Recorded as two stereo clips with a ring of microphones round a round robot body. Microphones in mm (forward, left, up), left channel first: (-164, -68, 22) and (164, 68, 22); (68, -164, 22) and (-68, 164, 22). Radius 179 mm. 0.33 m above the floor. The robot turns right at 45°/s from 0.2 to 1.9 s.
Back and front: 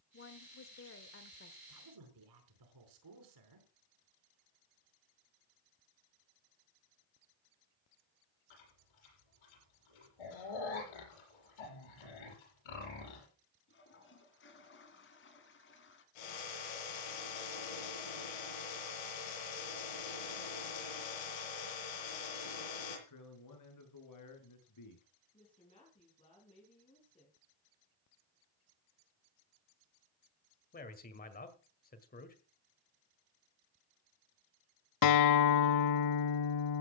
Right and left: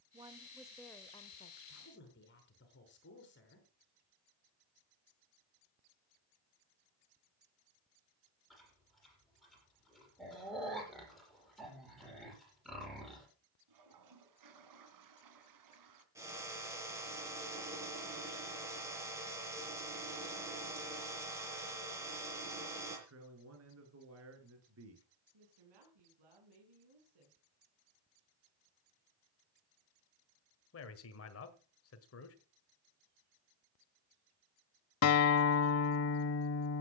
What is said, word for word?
One was very unpleasant. That was not the act of the whole school, sir. Trailing one end of the wire in its beak. Mister Matthews thought maybe you missed him. Where is he, my love? Said Scrooge.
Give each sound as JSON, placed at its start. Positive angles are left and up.
{"t": 0.1, "sound": "a woman speaking", "azimuth_deg": 180, "distance_m": 1.1}
{"t": 1.7, "sound": "a woman speaking", "azimuth_deg": -15, "distance_m": 5.0}
{"t": 8.5, "sound": "chewing", "azimuth_deg": -155, "distance_m": 8.0}
{"t": 13.7, "sound": "a toilet flushing", "azimuth_deg": 145, "distance_m": 2.5}
{"t": 16.1, "sound": "a drill", "azimuth_deg": -165, "distance_m": 7.5}
{"t": 23.1, "sound": "a man speaking", "azimuth_deg": 165, "distance_m": 5.0}
{"t": 25.3, "sound": "a woman speaking", "azimuth_deg": 130, "distance_m": 4.5}
{"t": 30.7, "sound": "a man speaking", "azimuth_deg": -100, "distance_m": 1.7}
{"t": 35.0, "sound": "a guitar", "azimuth_deg": -120, "distance_m": 0.7}